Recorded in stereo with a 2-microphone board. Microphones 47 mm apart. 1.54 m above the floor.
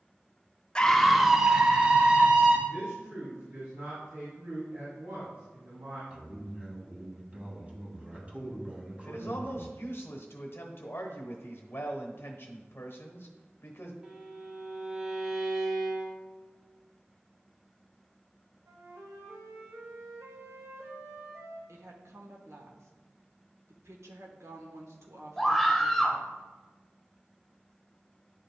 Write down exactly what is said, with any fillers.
This truth does not take root at once in the mind. I wouldn't have a woman dollars, mother. I told her about it. It is almost useless to attempt to argue with these well-intentioned persons, because... It had come at last. The picture had gone once too often.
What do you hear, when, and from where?
0.8 s a scream: 20° left (ahead or behind), 0.7 m; by 2.6 s 30° right (ahead or behind), 1.9 m
2.7 s a man speaking: 70° right (ahead or behind), 3 m
6.1 s a man speaking: 30° right (ahead or behind), 1.6 m
9.1 s a man speaking: 55° left (ahead or behind), 1.2 m
14.0 s a violin: 20° right (ahead or behind), 1.3 m
18.7 s a flute: 85° right, 1.1 m
21.7 s a woman speaking: 80° right, 1.1 m
25.4 s a scream: 5° left (ahead or behind), 1.5 m